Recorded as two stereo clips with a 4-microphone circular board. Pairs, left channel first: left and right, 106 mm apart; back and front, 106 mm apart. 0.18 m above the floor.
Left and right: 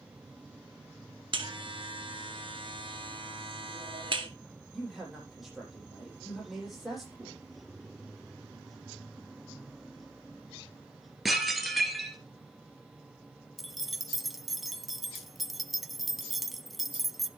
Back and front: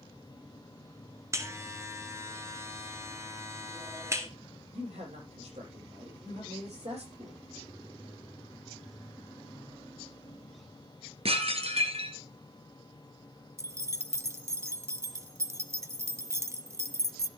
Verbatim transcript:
You have not constructed it. You have made a cesspool.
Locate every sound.
1.3 s a buzzer: 60° right, 1.7 m
4.7 s a man speaking: 5° right, 8.5 m
11.2 s dishes clattering: straight ahead, 2 m
13.6 s keys jangling: 5° right, 0.8 m